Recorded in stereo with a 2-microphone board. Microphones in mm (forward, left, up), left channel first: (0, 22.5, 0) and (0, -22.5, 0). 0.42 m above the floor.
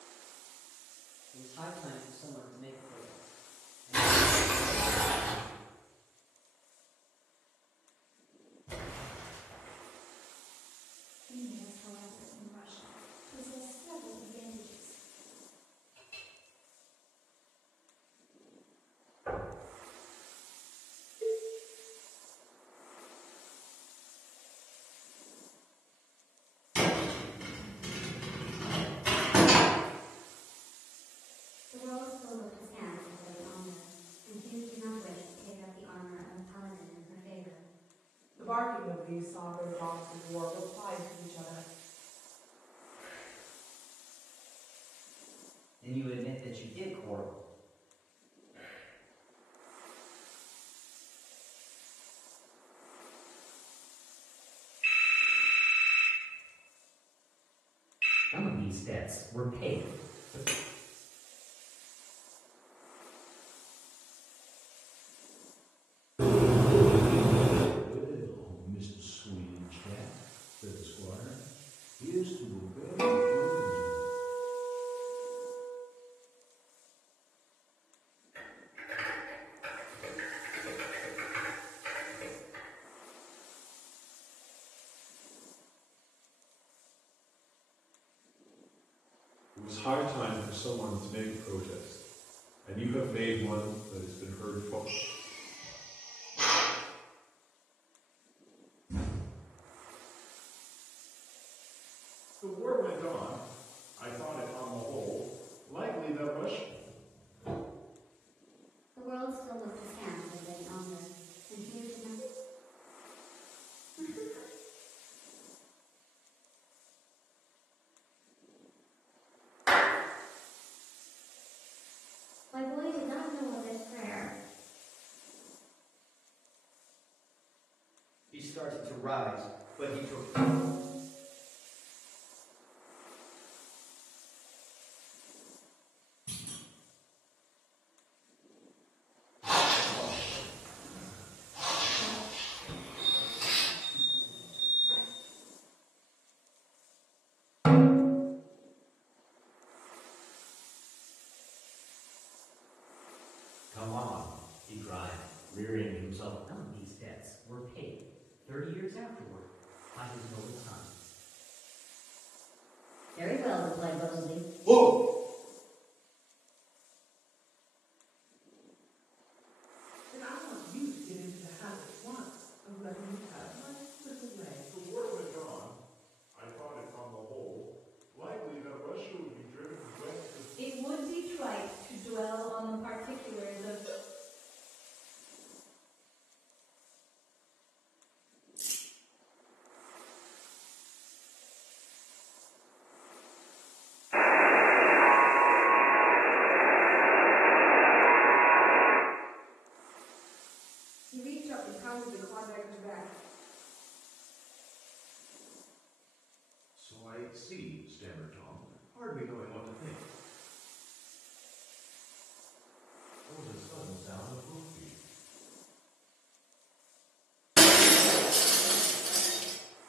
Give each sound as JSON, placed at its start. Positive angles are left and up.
{"t": 1.3, "sound": "a man speaking", "side_deg": -25, "distance_m": 1.6}
{"t": 3.9, "sound": "tearing paper", "side_deg": 25, "distance_m": 0.8}
{"t": 8.7, "sound": "an explosion", "side_deg": 45, "distance_m": 0.8}
{"t": 11.3, "sound": "a woman speaking", "side_deg": -20, "distance_m": 1.6}
{"t": 16.0, "sound": "a clink", "side_deg": 45, "distance_m": 1.2}
{"t": 19.3, "sound": "knocking", "side_deg": -25, "distance_m": 1.5}
{"t": 21.2, "sound": "a cowbell", "side_deg": 35, "distance_m": 0.6}
{"t": 26.8, "sound": "a thud", "side_deg": -15, "distance_m": 1.2}
{"t": 31.7, "sound": "a woman speaking", "side_deg": -45, "distance_m": 1.8}
{"t": 38.4, "sound": "a woman speaking", "side_deg": 40, "distance_m": 1.6}
{"t": 43.0, "sound": "whispering", "side_deg": 15, "distance_m": 0.9}
{"t": 45.8, "sound": "a man speaking", "side_deg": -10, "distance_m": 1.6}
{"t": 48.5, "sound": "whispering", "side_deg": 20, "distance_m": 1.8}
{"t": 54.8, "sound": "a phone ringing", "side_deg": -15, "distance_m": 1.3}
{"t": 58.3, "sound": "a man speaking", "side_deg": -35, "distance_m": 1.0}
{"t": 60.5, "sound": "breaking glass", "side_deg": -25, "distance_m": 0.5}
{"t": 66.2, "sound": "a bird", "side_deg": -60, "distance_m": 0.9}
{"t": 67.8, "sound": "a man speaking", "side_deg": -20, "distance_m": 0.7}
{"t": 73.0, "sound": "a guitar", "side_deg": 10, "distance_m": 0.6}
{"t": 78.3, "sound": "typing on a keyboard", "side_deg": -45, "distance_m": 1.7}
{"t": 89.6, "sound": "a man speaking", "side_deg": -10, "distance_m": 0.8}
{"t": 94.9, "sound": "a drill", "side_deg": 15, "distance_m": 0.8}
{"t": 98.9, "sound": "an explosion", "side_deg": -60, "distance_m": 1.0}
{"t": 102.4, "sound": "a man speaking", "side_deg": -10, "distance_m": 0.8}
{"t": 106.7, "sound": "a doorbell", "side_deg": -10, "distance_m": 1.3}
{"t": 109.0, "sound": "a woman speaking", "side_deg": -10, "distance_m": 1.4}
{"t": 112.2, "sound": "a cowbell", "side_deg": -50, "distance_m": 1.8}
{"t": 114.0, "sound": "laughter", "side_deg": -15, "distance_m": 0.8}
{"t": 119.7, "sound": "a clap", "side_deg": -5, "distance_m": 0.6}
{"t": 122.5, "sound": "a woman speaking", "side_deg": -30, "distance_m": 1.3}
{"t": 128.3, "sound": "a man speaking", "side_deg": -20, "distance_m": 1.0}
{"t": 130.3, "sound": "a snare drum", "side_deg": -45, "distance_m": 1.8}
{"t": 136.3, "sound": "a clunk", "side_deg": -25, "distance_m": 1.2}
{"t": 139.4, "sound": "breathing", "side_deg": 10, "distance_m": 1.2}
{"t": 142.7, "sound": "a fire alarm", "side_deg": -5, "distance_m": 1.8}
{"t": 147.7, "sound": "a snare drum", "side_deg": 5, "distance_m": 0.7}
{"t": 153.7, "sound": "a man speaking", "side_deg": -20, "distance_m": 1.0}
{"t": 156.5, "sound": "a man speaking", "side_deg": -40, "distance_m": 1.1}
{"t": 163.2, "sound": "a woman speaking", "side_deg": -20, "distance_m": 0.8}
{"t": 164.7, "sound": "a shout", "side_deg": -15, "distance_m": 0.8}
{"t": 170.1, "sound": "a woman speaking", "side_deg": 0, "distance_m": 1.5}
{"t": 174.7, "sound": "a man speaking", "side_deg": -35, "distance_m": 1.6}
{"t": 180.6, "sound": "a woman speaking", "side_deg": -45, "distance_m": 1.9}
{"t": 183.8, "sound": "a cowbell", "side_deg": 35, "distance_m": 1.4}
{"t": 188.6, "sound": "crumpling", "side_deg": 75, "distance_m": 0.5}
{"t": 194.1, "sound": "a buzzer", "side_deg": 55, "distance_m": 0.9}
{"t": 201.1, "sound": "a woman speaking", "side_deg": -20, "distance_m": 0.7}
{"t": 206.8, "sound": "a man speaking", "side_deg": 10, "distance_m": 1.0}
{"t": 213.3, "sound": "a man speaking", "side_deg": -40, "distance_m": 1.4}
{"t": 217.6, "sound": "breaking glass", "side_deg": 5, "distance_m": 0.7}